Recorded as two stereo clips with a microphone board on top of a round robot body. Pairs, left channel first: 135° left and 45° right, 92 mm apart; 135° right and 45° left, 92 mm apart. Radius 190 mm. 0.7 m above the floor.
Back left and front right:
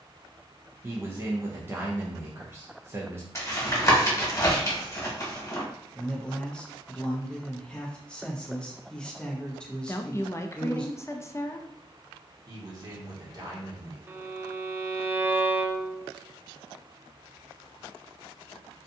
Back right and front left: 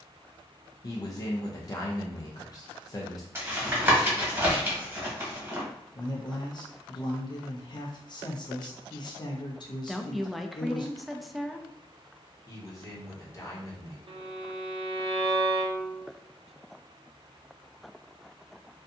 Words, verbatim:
He was in with the diamond makers, said this. And at last, blinded and half senseless, he staggered to his Don't feet. you like it reading? Was... said Sarah. He was in with the diamond makers.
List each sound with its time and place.
0.8 s a man speaking: 100° right, 0.6 m
3.4 s tapping: 100° left, 1.3 m
6.0 s a man speaking: 145° right, 0.7 m
9.9 s a woman speaking: 135° left, 0.5 m
12.5 s a man speaking: 85° right, 1.3 m
14.1 s a violin: 25° left, 0.5 m